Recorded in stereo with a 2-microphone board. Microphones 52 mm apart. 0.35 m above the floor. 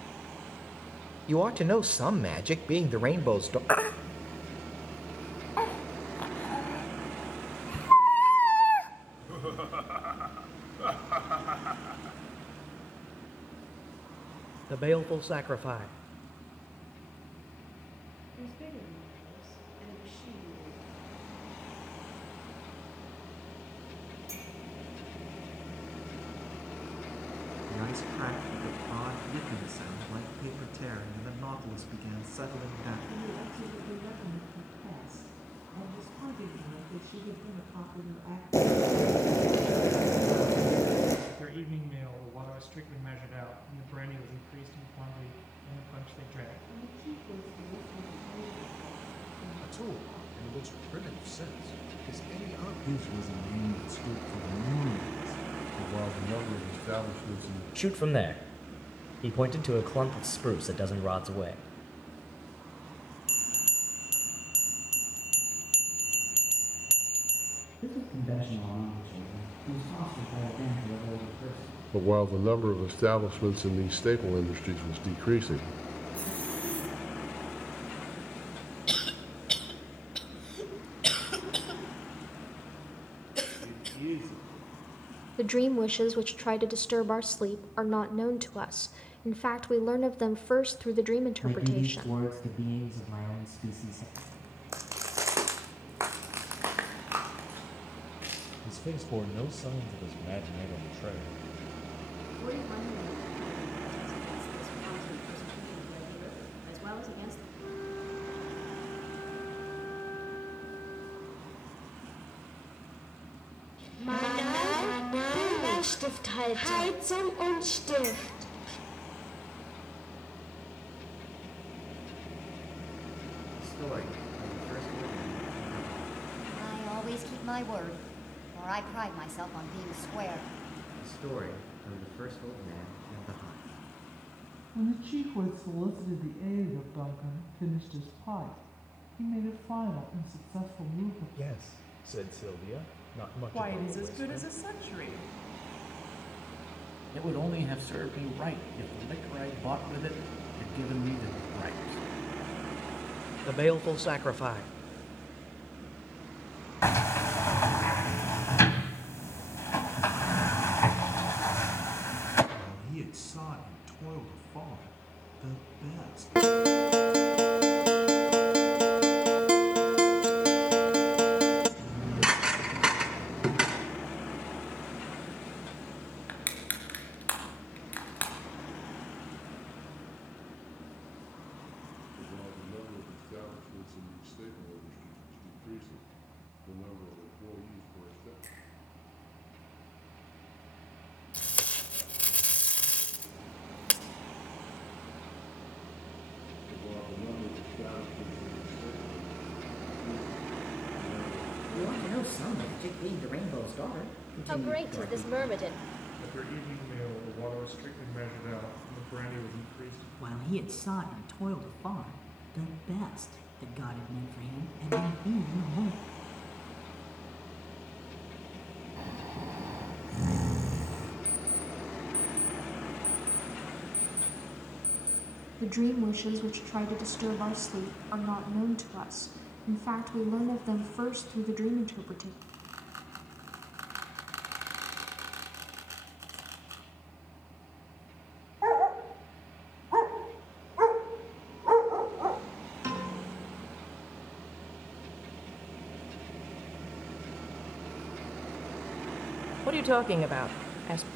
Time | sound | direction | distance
1.3 | a man speaking | 25° right (ahead or behind) | 0.9 m
3.7 | a baby crying | 30° left (ahead or behind) | 0.6 m
9.1 | laughter | 25° right (ahead or behind) | 1.3 m
14.7 | a man speaking | 25° right (ahead or behind) | 0.9 m
18.4 | a woman speaking | 10° left (ahead or behind) | 6.5 m
24.3 | a clink | 85° right | 8.5 m
27.7 | a man speaking | 60° right (ahead or behind) | 3.5 m
33.1 | a woman speaking | 70° right (ahead or behind) | 4.5 m
38.5 | boiling | 80° left | 4 m
41.3 | a man speaking | 35° right (ahead or behind) | 3.5 m
46.7 | a woman speaking | 55° right (ahead or behind) | 9 m
49.6 | a man speaking | 5° left (ahead or behind) | 1.6 m
52.9 | a man speaking | 70° left (ahead or behind) | 2.5 m
55.8 | a man speaking | 40° right (ahead or behind) | 2 m
57.8 | a man speaking | 10° left (ahead or behind) | 1.3 m
63.3 | a bell | 10° right (ahead or behind) | 0.7 m
67.8 | a man speaking | 40° left (ahead or behind) | 6.5 m
71.9 | a man speaking | 25° right (ahead or behind) | 0.8 m
76.1 | a zipper | 30° left (ahead or behind) | 3 m
78.9 | a cough | 15° left (ahead or behind) | 2.0 m
83.6 | a man speaking | 75° right (ahead or behind) | 7.5 m
85.4 | a woman speaking | 25° left (ahead or behind) | 0.9 m
91.4 | a man speaking | 60° left (ahead or behind) | 3 m
94.2 | footsteps | 45° right (ahead or behind) | 1.1 m
98.6 | a man speaking | centre (ahead or behind) | 1.3 m
102.4 | a woman speaking | 75° right (ahead or behind) | 4 m
107.6 | a flute | 60° left (ahead or behind) | 1.5 m
113.8 | a cupboard door | 15° left (ahead or behind) | 1.5 m
118.0 | a clink | 60° right (ahead or behind) | 4.5 m
123.6 | a man speaking | 10° left (ahead or behind) | 5.5 m
126.5 | a woman speaking | 5° left (ahead or behind) | 2 m
131.0 | a man speaking | 15° left (ahead or behind) | 4 m
134.8 | a woman speaking | 30° right (ahead or behind) | 2.5 m
141.4 | a man speaking | 25° left (ahead or behind) | 1.3 m
143.5 | a woman speaking | 50° left (ahead or behind) | 2.5 m
147.1 | a man speaking | 45° right (ahead or behind) | 2.5 m
153.5 | a man speaking | 15° left (ahead or behind) | 0.9 m
156.8 | a sliding door | 60° left (ahead or behind) | 1.6 m
162.5 | a man speaking | 5° right (ahead or behind) | 4 m
166.3 | a guitar | 20° right (ahead or behind) | 0.8 m
171.8 | dishes clattering | 20° right (ahead or behind) | 3 m
176.3 | crushing | 35° left (ahead or behind) | 2.5 m
182.2 | a man speaking | 10° left (ahead or behind) | 6 m
188.4 | a finger snap | 80° right | 7.5 m
191.3 | tape being pulled | 30° left (ahead or behind) | 0.9 m
196.7 | a man speaking | 65° left (ahead or behind) | 10 m
201.7 | a man speaking | 35° left (ahead or behind) | 4.5 m
204.5 | a woman speaking | 15° right (ahead or behind) | 1.1 m
206.2 | a man speaking | 45° left (ahead or behind) | 5.5 m
210.2 | a man speaking | 15° left (ahead or behind) | 3 m
214.9 | a snare drum | 50° left (ahead or behind) | 3 m
219.0 | snoring | 65° right (ahead or behind) | 2.5 m
221.2 | an alarm clock | 80° left | 3 m
225.6 | a woman speaking | 65° right (ahead or behind) | 2.5 m
232.4 | a squeak | 70° right (ahead or behind) | 2.5 m
238.6 | a dog barking | 65° right (ahead or behind) | 1.2 m
242.8 | a piano | 65° right (ahead or behind) | 4 m
249.7 | a woman speaking | 30° right (ahead or behind) | 0.9 m